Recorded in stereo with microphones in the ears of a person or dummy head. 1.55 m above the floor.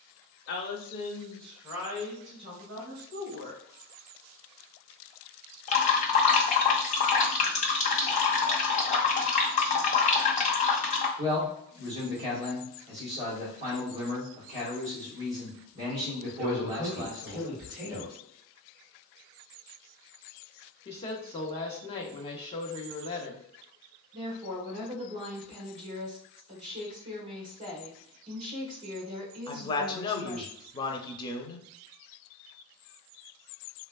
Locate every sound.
0.5 s a woman speaking: 60° left (ahead or behind), 1.0 m; by 3.6 s 45° right (ahead or behind), 2 m
5.7 s dripping: 40° left (ahead or behind), 0.5 m
11.2 s a man speaking: 30° right (ahead or behind), 1.3 m
16.4 s a man speaking: 5° right (ahead or behind), 1.9 m
20.9 s a woman speaking: 30° left (ahead or behind), 0.7 m
24.1 s a woman speaking: 30° right (ahead or behind), 1.6 m
29.5 s a man speaking: 20° left (ahead or behind), 0.5 m